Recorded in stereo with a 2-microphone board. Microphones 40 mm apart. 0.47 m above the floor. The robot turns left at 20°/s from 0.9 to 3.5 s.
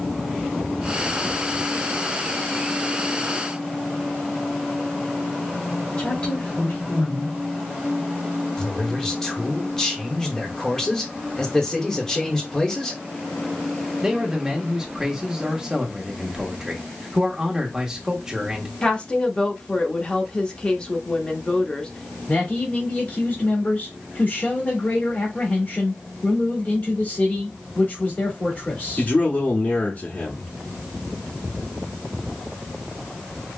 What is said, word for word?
Chapter forty-one. The rivers too changed their courses, as the cities have changed places? They are the men whose praises are celebrated in poetry, who are honored by sculpture and... Casting a vote for it would help his case with women voters. That evening the accused members, to show the greater apprehension, removed into the city, which was their fortress. He drew a little nearer to him.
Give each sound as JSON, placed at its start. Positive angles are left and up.
{"t": 6.0, "sound": "a woman speaking", "side_deg": 45, "distance_m": 2.0}
{"t": 8.6, "sound": "a man speaking", "side_deg": 15, "distance_m": 1.3}
{"t": 14.0, "sound": "a man speaking", "side_deg": -15, "distance_m": 1.2}
{"t": 18.8, "sound": "a woman speaking", "side_deg": 25, "distance_m": 0.9}
{"t": 22.3, "sound": "a man speaking", "side_deg": 40, "distance_m": 1.6}
{"t": 29.0, "sound": "a man speaking", "side_deg": 35, "distance_m": 1.0}